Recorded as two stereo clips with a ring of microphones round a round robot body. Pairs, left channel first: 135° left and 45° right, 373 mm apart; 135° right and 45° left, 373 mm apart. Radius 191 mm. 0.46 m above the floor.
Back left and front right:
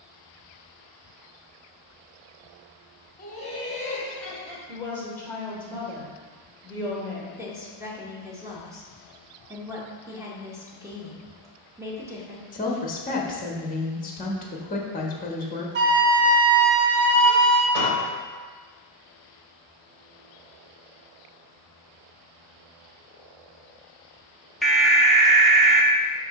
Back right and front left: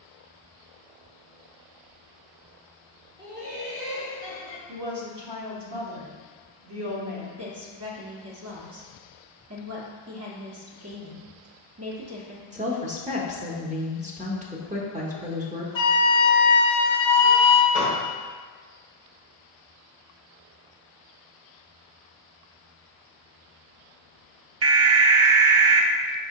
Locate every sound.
3.2 s laughter: 110° left, 0.8 m; by 4.6 s 45° left, 2 m
4.7 s a woman speaking: 50° left, 1.3 m
7.4 s a woman speaking: 35° left, 1.0 m
12.5 s a woman speaking: 95° left, 0.8 m
15.8 s a flute: 75° right, 0.5 m
17.7 s a door slam: 20° right, 1.9 m
24.6 s an alarm: 45° left, 0.5 m